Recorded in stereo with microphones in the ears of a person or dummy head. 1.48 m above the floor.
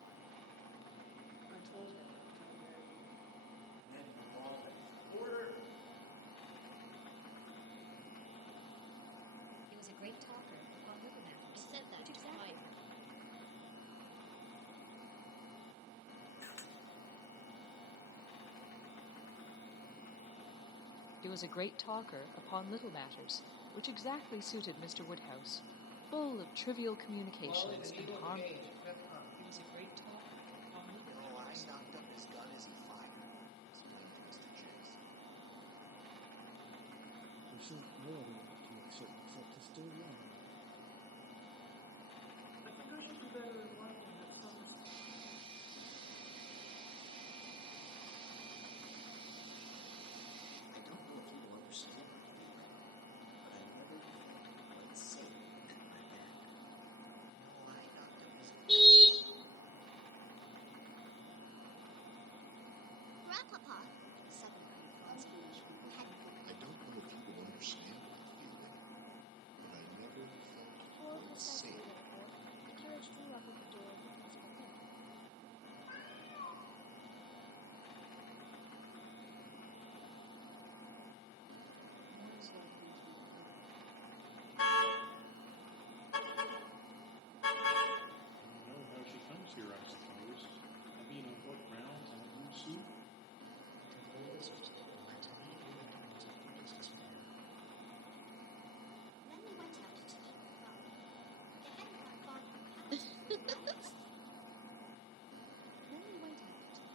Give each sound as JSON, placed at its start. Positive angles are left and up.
{"t": 1.5, "sound": "a woman speaking", "side_deg": 0, "distance_m": 4.5}
{"t": 3.8, "sound": "a man speaking", "side_deg": 85, "distance_m": 7.0}
{"t": 9.7, "sound": "a woman speaking", "side_deg": -50, "distance_m": 1.2}
{"t": 11.5, "sound": "a woman speaking", "side_deg": -35, "distance_m": 1.4}
{"t": 16.4, "sound": "a camera shutter", "side_deg": 15, "distance_m": 1.7}
{"t": 21.2, "sound": "a woman speaking", "side_deg": 20, "distance_m": 0.6}
{"t": 27.4, "sound": "a man speaking", "side_deg": 55, "distance_m": 6.0}
{"t": 29.4, "sound": "a woman speaking", "side_deg": -40, "distance_m": 2.5}
{"t": 31.0, "sound": "a man speaking", "side_deg": -20, "distance_m": 3.0}
{"t": 37.5, "sound": "a man speaking", "side_deg": -25, "distance_m": 0.9}
{"t": 42.6, "sound": "a woman speaking", "side_deg": 15, "distance_m": 4.5}
{"t": 44.9, "sound": "a hair dryer", "side_deg": -30, "distance_m": 3.0}
{"t": 50.7, "sound": "a man speaking", "side_deg": 75, "distance_m": 4.0}
{"t": 57.4, "sound": "a man speaking", "side_deg": -65, "distance_m": 4.5}
{"t": 58.7, "sound": "a car horn", "side_deg": 5, "distance_m": 2.0}
{"t": 63.2, "sound": "a woman speaking", "side_deg": -75, "distance_m": 0.7}
{"t": 65.1, "sound": "a woman speaking", "side_deg": -65, "distance_m": 3.5}
{"t": 66.4, "sound": "a man speaking", "side_deg": -55, "distance_m": 2.5}
{"t": 70.8, "sound": "a woman speaking", "side_deg": 25, "distance_m": 0.9}
{"t": 75.9, "sound": "a cat meowing", "side_deg": 30, "distance_m": 4.5}
{"t": 82.1, "sound": "a woman speaking", "side_deg": -70, "distance_m": 3.0}
{"t": 84.6, "sound": "a car horn", "side_deg": 80, "distance_m": 4.5}
{"t": 88.4, "sound": "a man speaking", "side_deg": 5, "distance_m": 3.0}
{"t": 93.8, "sound": "a man speaking", "side_deg": -45, "distance_m": 9.0}
{"t": 99.3, "sound": "a woman speaking", "side_deg": 0, "distance_m": 5.0}
{"t": 102.9, "sound": "a giggle", "side_deg": -35, "distance_m": 0.6}
{"t": 105.9, "sound": "a woman speaking", "side_deg": -45, "distance_m": 0.7}